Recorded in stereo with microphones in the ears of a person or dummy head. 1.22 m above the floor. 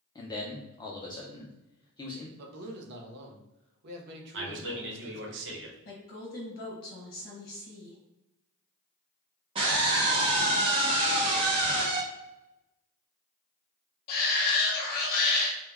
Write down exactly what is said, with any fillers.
And then, all of a sudden, he was in But Balloon is not alone. We have many I was tourist living in New York homestays. City. Like golden boats on a sunny sea.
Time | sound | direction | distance
0.1 | a man speaking | 20° left (ahead or behind) | 0.5 m
2.4 | a man speaking | 60° right (ahead or behind) | 0.7 m
4.3 | a man speaking | 60° right (ahead or behind) | 0.9 m
5.8 | a woman speaking | 70° left (ahead or behind) | 1.2 m
9.6 | a scream | 25° right (ahead or behind) | 0.6 m
14.1 | a shout | 55° left (ahead or behind) | 0.7 m